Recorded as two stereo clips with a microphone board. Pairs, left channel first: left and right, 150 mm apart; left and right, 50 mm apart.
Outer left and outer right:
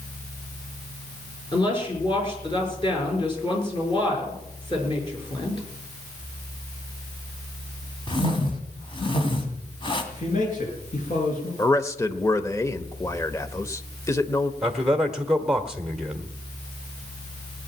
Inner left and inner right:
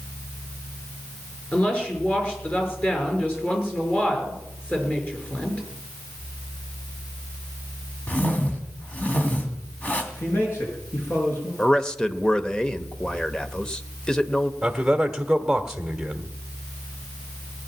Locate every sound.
1.5 s a woman speaking: 30° left (ahead or behind), 5.5 m
8.1 s a whoosh: 35° left (ahead or behind), 2.5 m
10.1 s a man speaking: 55° left (ahead or behind), 6.5 m
11.6 s a man speaking: 20° left (ahead or behind), 0.9 m
14.6 s a man speaking: 5° right (ahead or behind), 1.4 m